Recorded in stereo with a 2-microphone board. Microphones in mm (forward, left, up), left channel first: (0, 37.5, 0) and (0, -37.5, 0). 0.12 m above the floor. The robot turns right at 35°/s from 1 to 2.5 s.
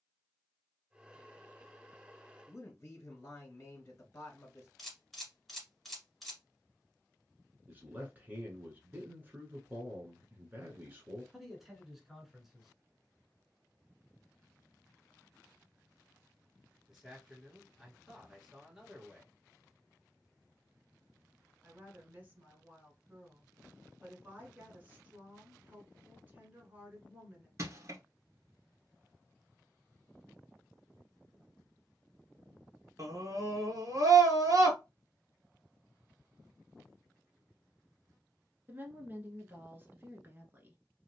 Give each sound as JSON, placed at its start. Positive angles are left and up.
{"t": 2.5, "sound": "a man speaking", "side_deg": 30, "distance_m": 1.3}
{"t": 4.8, "sound": "a camera shutter", "side_deg": 0, "distance_m": 2.0}
{"t": 7.7, "sound": "a man speaking", "side_deg": -25, "distance_m": 1.4}
{"t": 11.3, "sound": "a man speaking", "side_deg": -5, "distance_m": 1.3}
{"t": 16.9, "sound": "a man speaking", "side_deg": -5, "distance_m": 2.0}
{"t": 21.6, "sound": "a woman speaking", "side_deg": -25, "distance_m": 1.5}
{"t": 27.6, "sound": "crushing", "side_deg": -45, "distance_m": 1.9}
{"t": 33.0, "sound": "a scream", "side_deg": -50, "distance_m": 1.7}
{"t": 38.7, "sound": "a woman speaking", "side_deg": -25, "distance_m": 1.3}